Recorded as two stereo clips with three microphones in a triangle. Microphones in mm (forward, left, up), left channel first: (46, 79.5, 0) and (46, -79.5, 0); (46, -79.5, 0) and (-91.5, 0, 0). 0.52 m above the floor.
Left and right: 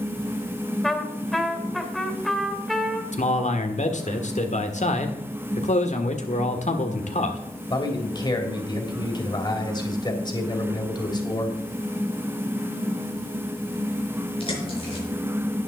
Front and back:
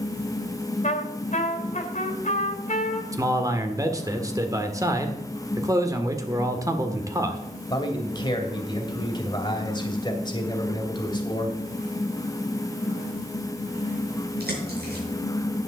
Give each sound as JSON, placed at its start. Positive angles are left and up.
{"t": 0.8, "sound": "a trumpet", "azimuth_deg": 5, "distance_m": 2.5}
{"t": 3.1, "sound": "a man speaking", "azimuth_deg": 90, "distance_m": 1.5}
{"t": 7.7, "sound": "a man speaking", "azimuth_deg": 30, "distance_m": 2.5}
{"t": 14.4, "sound": "a bird", "azimuth_deg": 145, "distance_m": 4.5}